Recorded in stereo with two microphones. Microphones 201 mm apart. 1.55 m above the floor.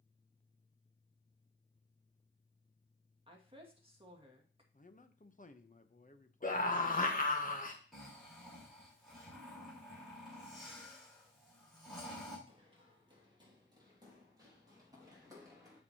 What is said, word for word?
I first saw her. I am not complaining, my boy.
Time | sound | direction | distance
3.3 | a woman speaking | 25° right (ahead or behind) | 2 m
4.7 | a man speaking | 40° left (ahead or behind) | 0.9 m
6.4 | a scream | 40° left (ahead or behind) | 1.3 m
7.9 | snoring | centre (ahead or behind) | 4.5 m
12.5 | running footsteps | 25° right (ahead or behind) | 2 m